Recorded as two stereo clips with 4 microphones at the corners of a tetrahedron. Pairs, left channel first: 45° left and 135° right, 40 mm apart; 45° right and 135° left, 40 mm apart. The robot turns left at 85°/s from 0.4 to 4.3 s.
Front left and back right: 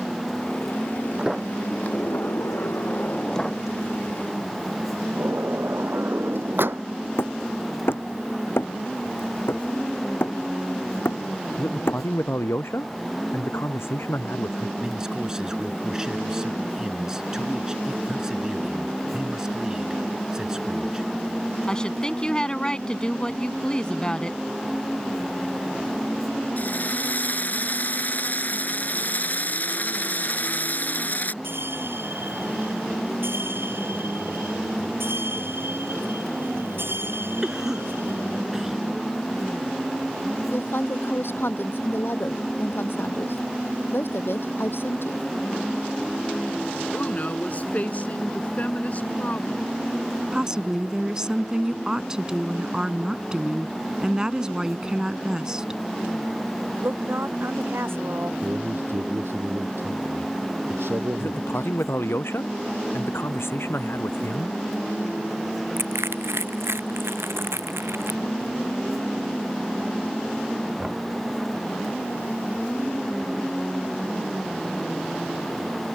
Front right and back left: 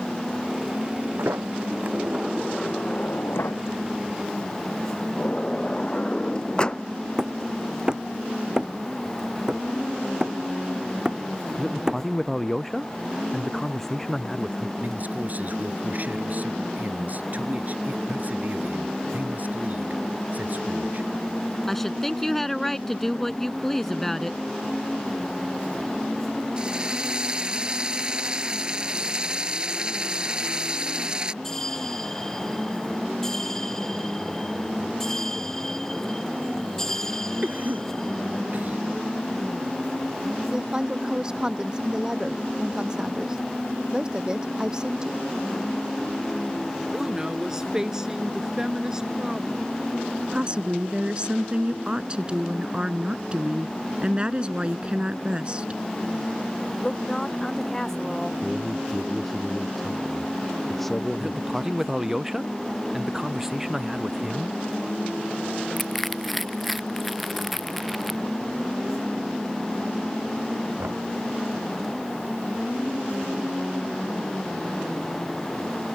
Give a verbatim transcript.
Parting with Alyosha and the conversation I had with her. Men's courses will foreshadow certain ends to which, if persevering, they must lead, said Scrooge. I should think you had a right to do what you please about it. Correspondence in the library, went on Sanders. Most of it I've seen to. Una was facing the feminist problem. Possibly there is something you ought to do and are not doing, and that is why you cannot rest. Look not on the casserole. The parting with Alyosha and the conversation I had with him.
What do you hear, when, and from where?
1.2 s a sliding door: 150° left; by 6.8 s 110° right
7.2 s hammering: 65° left
11.6 s a man speaking: 35° left
14.8 s a man speaking: 155° left
21.7 s a woman speaking: 25° left
26.6 s a drill: 75° left
31.4 s a bell: 125° right
37.4 s a cough: 150° left
40.5 s a woman speaking: 65° left
46.9 s a woman speaking: 70° left
50.3 s a woman speaking: 165° left
56.8 s a woman speaking: 125° right
58.4 s a man speaking: 130° right
61.2 s a man speaking: 55° left
65.8 s crushing: 135° right
70.8 s knocking: 140° left